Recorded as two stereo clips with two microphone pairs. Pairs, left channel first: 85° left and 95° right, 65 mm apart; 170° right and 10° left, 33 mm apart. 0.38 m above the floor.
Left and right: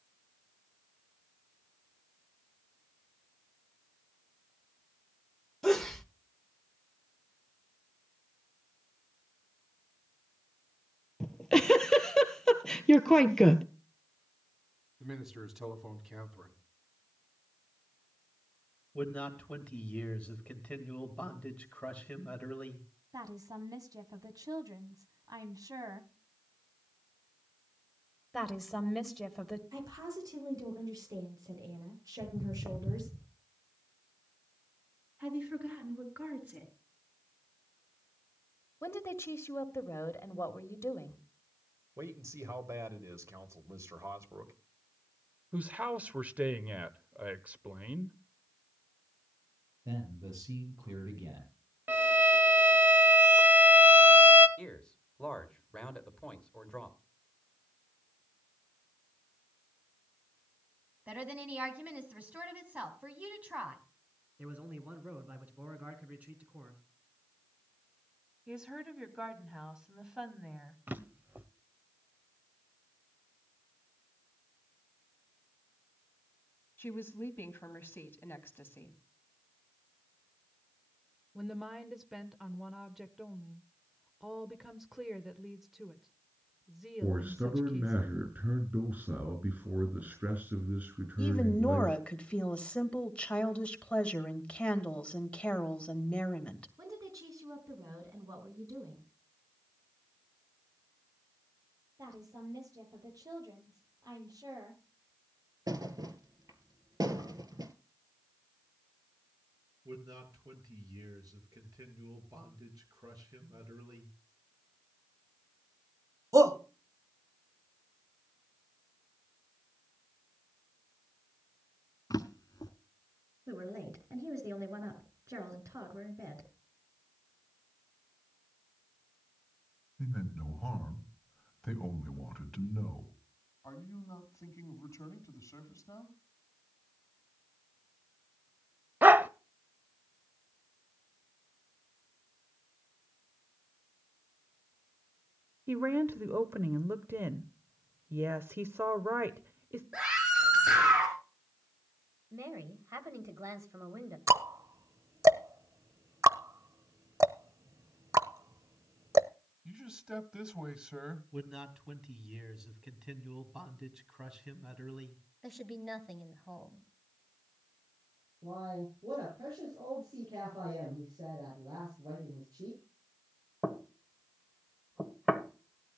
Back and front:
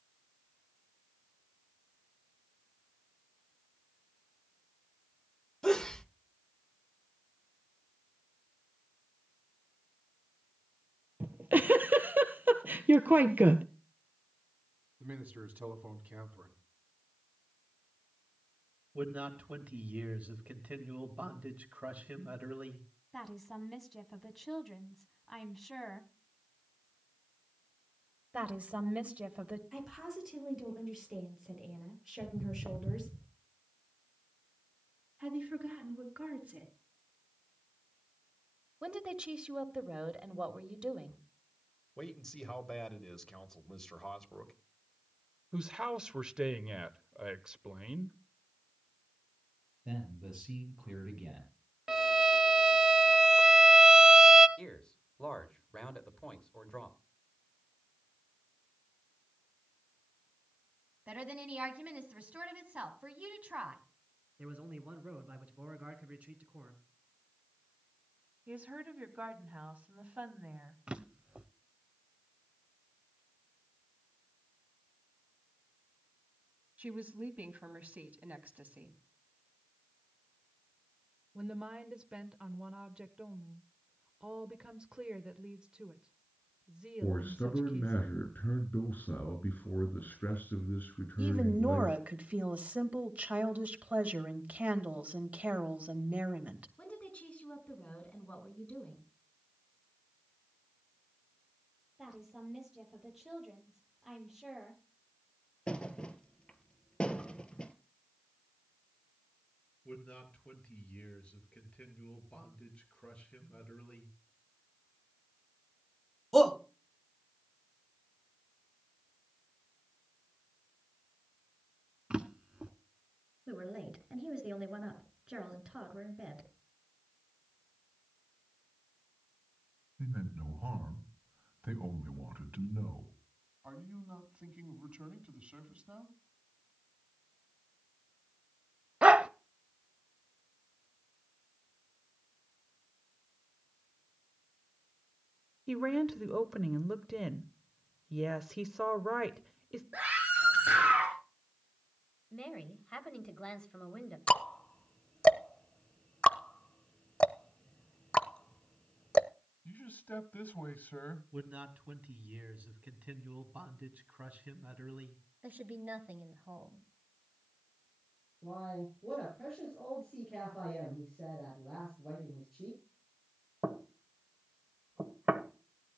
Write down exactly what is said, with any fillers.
You're quite good. The minister has telephoned Catherine. Would not twenty years of continual bondage crush him utterly? That is some mischief of the children's, I am sure. That is some mischief of the... I positively don't understand, said Anna, shrugging her shoulders. Have you forgotten what guards it? When did they chase you up the road, and what were you doing? Wait and see how bad it is, counseled Mister Hosbrook. Whose house we're staying at, I explain. Then the scene cleared again. Ears, large, round at the points or drop. Better than any argument is the restorative itself, for you to try. There was only one road by which Beauregard could retreat to Corinth. He has heard of your garden house and the fun there. She was leaping from her seat in ecstasy. When the mind is bent on one object only, all becomes clear that leads to it. Zeal or stubborn matter turned docile before the stress of this return. Even Nora life. Could feel a simple childish pleasure in candles and carols and merriment. When did they chase you up the road, and what were you doing? That is some mischief of the children's, I am sure. Would not twenty years of continual bondage crush him utterly? Oh! We were late, and he was the only one up. Gerald and Todd were in bed. They meant no harm. They only wanted to know. Are you not thinking of returning to the surface now? He ran to the opening and looked in. Yes, he saw right. Is Mary, happening to glance from a window. You should step this way, sir. Would not twenty years of continual bondage crush him utterly? There should be nothing in the home. Why, what a precious old sea calf I am, he said, at last wiping his cheek.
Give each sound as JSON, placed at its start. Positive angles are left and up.
{"t": 5.6, "sound": "a sneeze", "azimuth_deg": 160, "distance_m": 0.8}
{"t": 11.2, "sound": "a giggle", "azimuth_deg": 0, "distance_m": 1.3}
{"t": 15.0, "sound": "a man speaking", "azimuth_deg": -10, "distance_m": 3.0}
{"t": 18.9, "sound": "a man speaking", "azimuth_deg": 20, "distance_m": 2.0}
{"t": 23.1, "sound": "a woman speaking", "azimuth_deg": -85, "distance_m": 2.5}
{"t": 28.3, "sound": "a woman speaking", "azimuth_deg": -5, "distance_m": 2.0}
{"t": 29.7, "sound": "a woman speaking", "azimuth_deg": -70, "distance_m": 8.0}
{"t": 32.2, "sound": "footsteps", "azimuth_deg": -25, "distance_m": 3.0}
{"t": 35.2, "sound": "a woman speaking", "azimuth_deg": -35, "distance_m": 6.5}
{"t": 38.8, "sound": "a woman speaking", "azimuth_deg": 55, "distance_m": 1.9}
{"t": 42.0, "sound": "a man speaking", "azimuth_deg": -95, "distance_m": 2.0}
{"t": 45.5, "sound": "a man speaking", "azimuth_deg": -40, "distance_m": 1.0}
{"t": 49.9, "sound": "a man speaking", "azimuth_deg": -60, "distance_m": 9.5}
{"t": 51.9, "sound": "a violin", "azimuth_deg": -55, "distance_m": 1.1}
{"t": 54.6, "sound": "a man speaking", "azimuth_deg": 150, "distance_m": 1.6}
{"t": 61.1, "sound": "a woman speaking", "azimuth_deg": -30, "distance_m": 3.5}
{"t": 64.4, "sound": "a man speaking", "azimuth_deg": -30, "distance_m": 4.5}
{"t": 68.5, "sound": "a woman speaking", "azimuth_deg": -20, "distance_m": 3.0}
{"t": 70.9, "sound": "a drawer", "azimuth_deg": -40, "distance_m": 1.0}
{"t": 76.8, "sound": "a woman speaking", "azimuth_deg": 30, "distance_m": 2.5}
{"t": 81.3, "sound": "a woman speaking", "azimuth_deg": -15, "distance_m": 1.0}
{"t": 87.0, "sound": "a man speaking", "azimuth_deg": -155, "distance_m": 4.5}
{"t": 91.2, "sound": "a woman speaking", "azimuth_deg": 15, "distance_m": 2.0}
{"t": 96.8, "sound": "a woman speaking", "azimuth_deg": -120, "distance_m": 4.5}
{"t": 102.0, "sound": "a woman speaking", "azimuth_deg": -70, "distance_m": 8.0}
{"t": 105.7, "sound": "a thud", "azimuth_deg": -110, "distance_m": 1.9}
{"t": 109.8, "sound": "a man speaking", "azimuth_deg": -110, "distance_m": 7.0}
{"t": 116.3, "sound": "a shout", "azimuth_deg": -85, "distance_m": 2.5}
{"t": 122.1, "sound": "a drawer", "azimuth_deg": 65, "distance_m": 1.2}
{"t": 123.5, "sound": "a woman speaking", "azimuth_deg": -60, "distance_m": 5.5}
{"t": 130.0, "sound": "a man speaking", "azimuth_deg": 0, "distance_m": 3.0}
{"t": 133.6, "sound": "a man speaking", "azimuth_deg": 55, "distance_m": 3.0}
{"t": 139.0, "sound": "a dog barking", "azimuth_deg": -35, "distance_m": 0.7}
{"t": 145.7, "sound": "a woman speaking", "azimuth_deg": -70, "distance_m": 1.0}
{"t": 149.9, "sound": "a scream", "azimuth_deg": -30, "distance_m": 6.5}
{"t": 152.3, "sound": "a woman speaking", "azimuth_deg": -110, "distance_m": 2.0}
{"t": 154.3, "sound": "ticking", "azimuth_deg": -125, "distance_m": 0.7}
{"t": 159.7, "sound": "a man speaking", "azimuth_deg": -170, "distance_m": 2.0}
{"t": 161.3, "sound": "a man speaking", "azimuth_deg": -15, "distance_m": 3.0}
{"t": 165.4, "sound": "a woman speaking", "azimuth_deg": -5, "distance_m": 2.5}
{"t": 168.4, "sound": "a man speaking", "azimuth_deg": -80, "distance_m": 8.5}
{"t": 173.6, "sound": "knocking", "azimuth_deg": -5, "distance_m": 1.3}